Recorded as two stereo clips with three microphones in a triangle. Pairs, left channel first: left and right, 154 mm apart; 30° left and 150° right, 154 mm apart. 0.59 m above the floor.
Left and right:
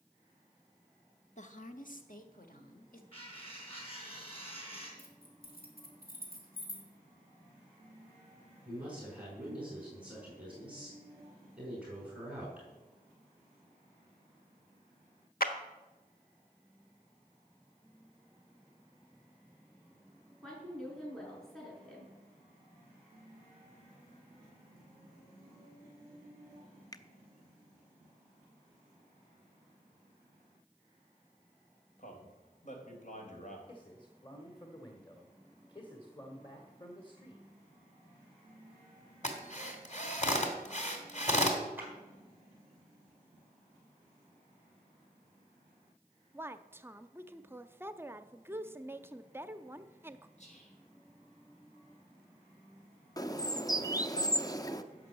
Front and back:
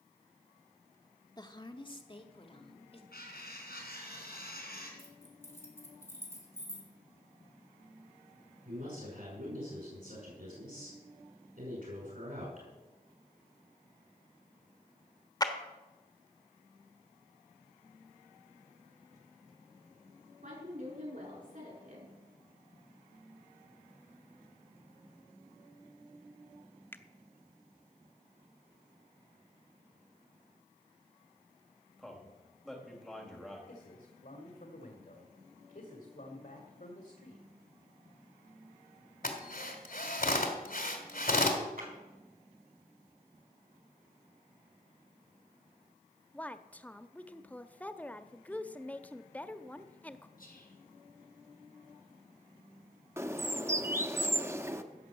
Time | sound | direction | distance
1.4 | a woman speaking | 85° left | 1.1 m
3.1 | cutlery clinking | 40° left | 4.5 m
5.0 | keys jangling | 105° left | 2.5 m
8.7 | a man speaking | 170° right | 5.5 m
15.4 | a clap | 95° left | 1.2 m
20.4 | a woman speaking | straight behind | 6 m
26.9 | a finger snap | 80° left | 0.6 m
32.0 | a man speaking | 120° left | 3.5 m
33.7 | a man speaking | 35° left | 1.5 m
39.2 | a drill | 50° left | 2.0 m
41.8 | a clap | 165° right | 4 m
46.3 | a woman speaking | 40° right | 0.6 m
50.4 | whispering | 50° left | 4 m
53.2 | a bird | 145° left | 0.7 m